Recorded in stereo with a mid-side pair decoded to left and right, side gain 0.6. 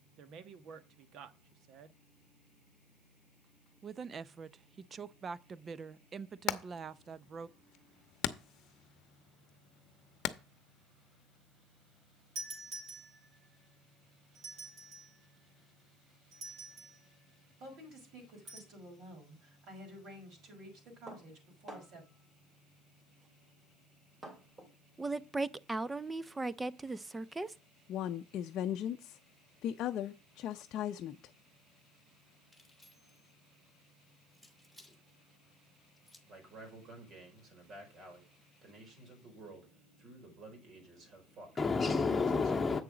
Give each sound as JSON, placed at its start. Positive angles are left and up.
{"t": 0.2, "sound": "a man speaking", "azimuth_deg": -60, "distance_m": 1.3}
{"t": 3.8, "sound": "a woman speaking", "azimuth_deg": -35, "distance_m": 0.6}
{"t": 6.5, "sound": "hammering", "azimuth_deg": 60, "distance_m": 0.8}
{"t": 12.3, "sound": "a doorbell", "azimuth_deg": -60, "distance_m": 6.0}
{"t": 17.6, "sound": "a woman speaking", "azimuth_deg": -60, "distance_m": 5.5}
{"t": 21.1, "sound": "dishes clattering", "azimuth_deg": -25, "distance_m": 3.0}
{"t": 25.0, "sound": "a woman speaking", "azimuth_deg": -15, "distance_m": 0.6}
{"t": 27.9, "sound": "a woman speaking", "azimuth_deg": 55, "distance_m": 0.6}
{"t": 32.5, "sound": "keys jangling", "azimuth_deg": -5, "distance_m": 2.0}
{"t": 36.3, "sound": "a man speaking", "azimuth_deg": -55, "distance_m": 5.0}
{"t": 41.6, "sound": "a bird", "azimuth_deg": 20, "distance_m": 1.1}